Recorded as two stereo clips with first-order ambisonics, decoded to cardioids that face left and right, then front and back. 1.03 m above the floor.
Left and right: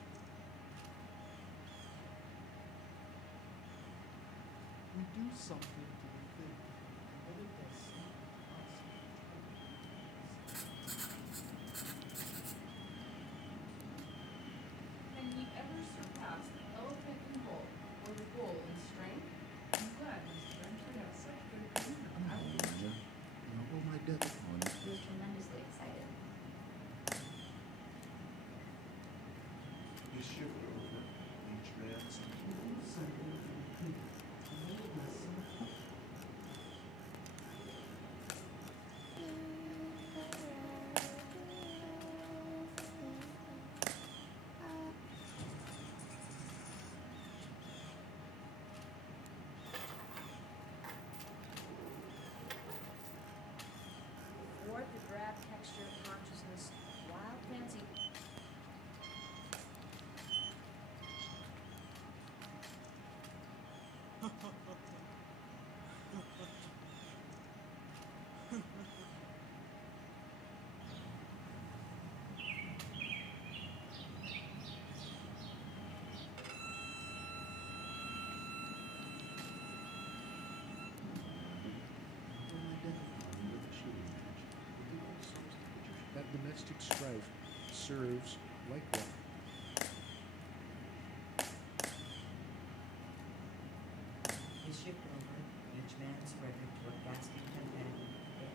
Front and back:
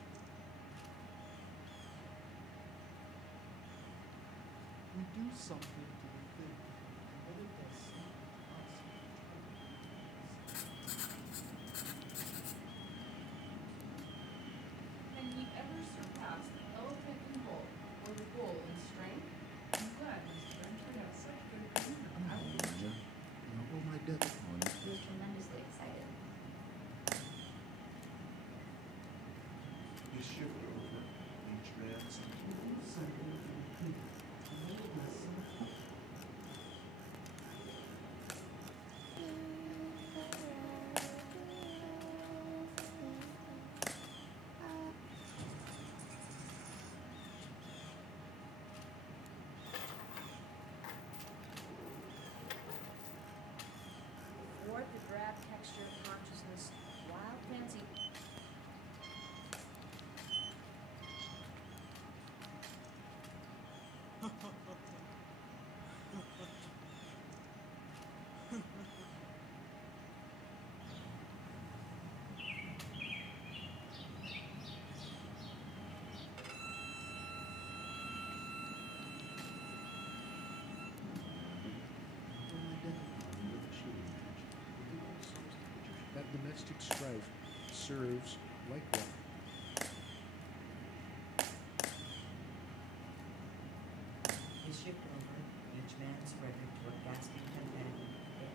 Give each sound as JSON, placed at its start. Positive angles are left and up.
{"t": 4.9, "sound": "a man speaking", "azimuth_deg": 115, "distance_m": 0.8}
{"t": 10.5, "sound": "writing", "azimuth_deg": -10, "distance_m": 2.0}
{"t": 15.1, "sound": "a woman speaking", "azimuth_deg": 160, "distance_m": 7.5}
{"t": 19.8, "sound": "a woman speaking", "azimuth_deg": 175, "distance_m": 6.0}
{"t": 22.1, "sound": "a man speaking", "azimuth_deg": -115, "distance_m": 1.4}
{"t": 24.8, "sound": "a woman speaking", "azimuth_deg": 170, "distance_m": 5.5}
{"t": 30.1, "sound": "a man speaking", "azimuth_deg": 155, "distance_m": 8.5}
{"t": 32.4, "sound": "a man speaking", "azimuth_deg": -175, "distance_m": 7.0}
{"t": 35.6, "sound": "a guitar", "azimuth_deg": 160, "distance_m": 8.0}
{"t": 39.2, "sound": "singing", "azimuth_deg": 180, "distance_m": 0.5}
{"t": 45.0, "sound": "keys jangling", "azimuth_deg": 150, "distance_m": 7.5}
{"t": 49.7, "sound": "a rattle", "azimuth_deg": -20, "distance_m": 1.4}
{"t": 54.4, "sound": "a woman speaking", "azimuth_deg": 170, "distance_m": 1.8}
{"t": 57.9, "sound": "a squeak", "azimuth_deg": -120, "distance_m": 0.8}
{"t": 64.2, "sound": "laughter", "azimuth_deg": -95, "distance_m": 0.5}
{"t": 70.8, "sound": "a bird", "azimuth_deg": -90, "distance_m": 3.0}
{"t": 76.4, "sound": "a violin", "azimuth_deg": -125, "distance_m": 2.5}
{"t": 81.0, "sound": "a man speaking", "azimuth_deg": -75, "distance_m": 3.0}
{"t": 86.1, "sound": "a man speaking", "azimuth_deg": -65, "distance_m": 0.6}
{"t": 94.6, "sound": "a man speaking", "azimuth_deg": -170, "distance_m": 4.0}